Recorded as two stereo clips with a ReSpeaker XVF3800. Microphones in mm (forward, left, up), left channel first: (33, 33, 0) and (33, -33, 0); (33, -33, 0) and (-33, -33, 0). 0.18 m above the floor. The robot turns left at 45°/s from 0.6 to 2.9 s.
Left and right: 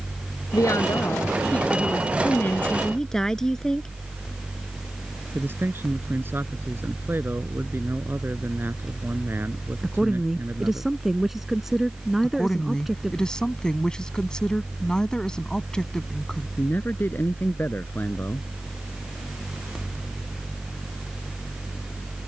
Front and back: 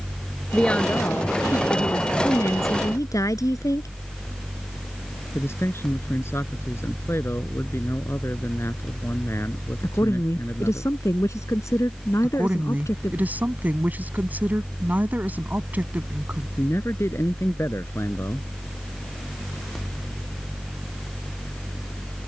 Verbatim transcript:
Beyond all, he could hear his opinion, so will he die, do you think? The distinction between Socrates and Plato would be no other than that of one man with Accordingly, and another. It is something which is considered neither as an objective... It is something which is considered neither as an objective... You never did anything better, Flambeau.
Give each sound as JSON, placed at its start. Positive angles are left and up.
{"t": 0.5, "sound": "a woman speaking", "azimuth_deg": 75}
{"t": 2.2, "sound": "a woman speaking", "azimuth_deg": 40}
{"t": 5.3, "sound": "a man speaking", "azimuth_deg": -40}
{"t": 9.8, "sound": "a woman speaking", "azimuth_deg": -5}
{"t": 12.2, "sound": "a woman speaking", "azimuth_deg": 155}
{"t": 16.6, "sound": "a man speaking", "azimuth_deg": 35}